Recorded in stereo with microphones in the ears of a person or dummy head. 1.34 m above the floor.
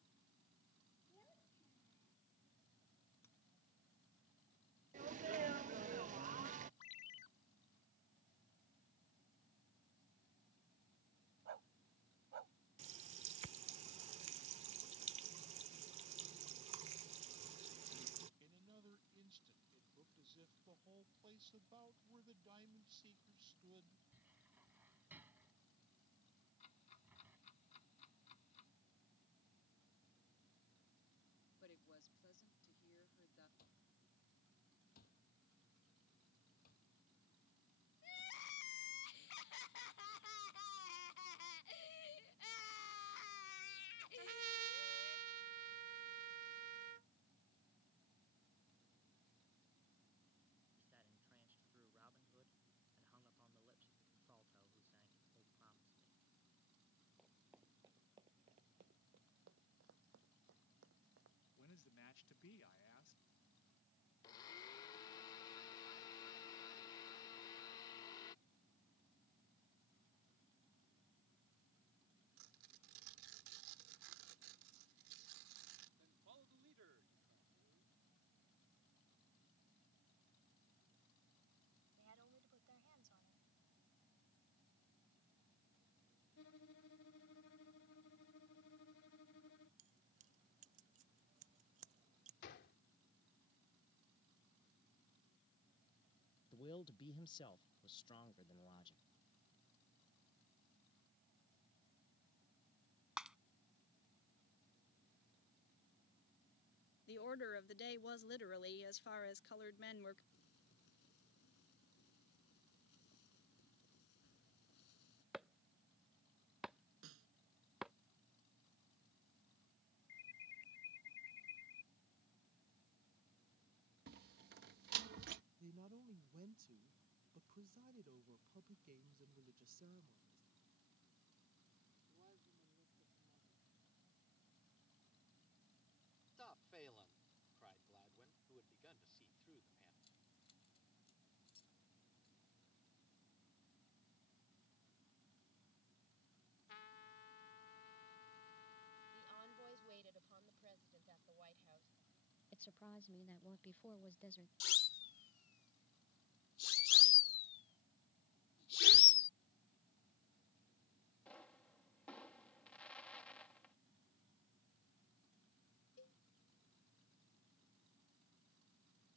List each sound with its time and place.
1.1 s a child speaking: 10° left (ahead or behind); by 2.2 s 15° left (ahead or behind)
3.2 s a clink: 15° left (ahead or behind)
4.9 s a sneeze: 35° right (ahead or behind)
6.8 s a ringtone: 35° left (ahead or behind)
11.4 s a dog barking: 60° right (ahead or behind)
12.8 s a running tap: 30° right (ahead or behind)
18.4 s a man speaking: 25° right (ahead or behind)
24.1 s a cupboard door: 10° right (ahead or behind)
26.6 s ticking: 40° left (ahead or behind)
31.6 s a woman speaking: 60° left (ahead or behind)
33.6 s an alarm clock: 45° left (ahead or behind)
38.0 s crying: 60° left (ahead or behind)
44.2 s a trumpet: 45° right (ahead or behind)
50.8 s a man speaking: 10° right (ahead or behind)
57.2 s running footsteps: centre (ahead or behind); by 61.4 s 70° right (ahead or behind)
61.6 s a man speaking: 60° left (ahead or behind)
64.2 s a blender: 20° left (ahead or behind)
72.4 s tearing paper: 75° right (ahead or behind)
76.0 s a man speaking: 75° right (ahead or behind)
82.0 s a woman speaking: 85° right
86.4 s a violin: 65° left (ahead or behind)
89.8 s keys jangling: 35° right (ahead or behind)
92.4 s a gunshot: 45° left (ahead or behind)
96.5 s a man speaking: 25° left (ahead or behind)
103.2 s breaking glass: centre (ahead or behind)
107.1 s a woman speaking: 50° left (ahead or behind)
110.3 s boiling: 65° left (ahead or behind)
115.3 s chopping: 5° right (ahead or behind)
117.0 s a snare drum: 80° right
120.1 s an alarm: 70° left (ahead or behind)
124.1 s a door slam: 60° right (ahead or behind)
125.6 s a woman speaking: 45° right (ahead or behind)
132.1 s a woman speaking: 45° right (ahead or behind)
136.4 s a man speaking: 5° left (ahead or behind)
140.0 s keys jangling: 25° left (ahead or behind)
146.7 s a trumpet: 55° left (ahead or behind)
149.1 s a woman speaking: 45° right (ahead or behind)
152.5 s a woman speaking: 10° left (ahead or behind)
154.6 s a siren: 85° left; by 159.3 s 55° left (ahead or behind)
161.2 s a pop: 5° left (ahead or behind)
166.0 s a cowbell: 70° left (ahead or behind)